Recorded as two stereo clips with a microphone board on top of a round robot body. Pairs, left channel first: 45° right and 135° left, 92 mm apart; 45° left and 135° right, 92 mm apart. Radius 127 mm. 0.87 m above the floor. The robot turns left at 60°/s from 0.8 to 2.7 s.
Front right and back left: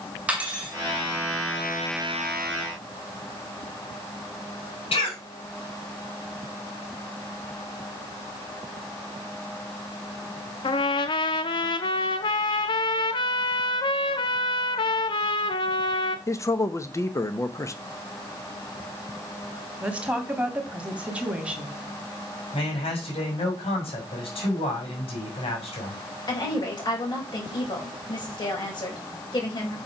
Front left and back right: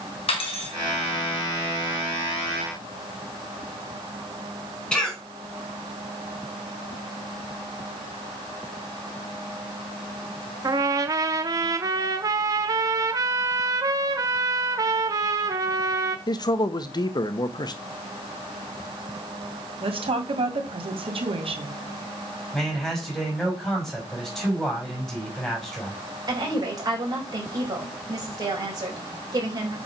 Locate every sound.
0.3 s cutlery clinking: 60° left, 2.5 m
4.9 s a cough: 35° right, 5.5 m
10.6 s a trumpet: 80° right, 0.5 m
16.3 s a man speaking: 10° left, 1.1 m
19.8 s a woman speaking: 150° right, 2.5 m
22.5 s a man speaking: 40° right, 6 m
26.3 s a woman speaking: 85° right, 4.5 m